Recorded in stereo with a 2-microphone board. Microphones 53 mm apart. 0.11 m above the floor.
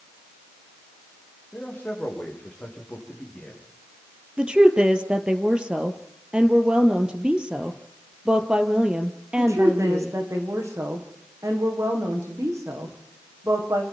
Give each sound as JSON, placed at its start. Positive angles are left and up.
{"t": 1.5, "sound": "a man speaking", "side_deg": 25, "distance_m": 7.0}
{"t": 4.4, "sound": "a woman speaking", "side_deg": -15, "distance_m": 2.5}
{"t": 9.4, "sound": "a woman speaking", "side_deg": -65, "distance_m": 7.0}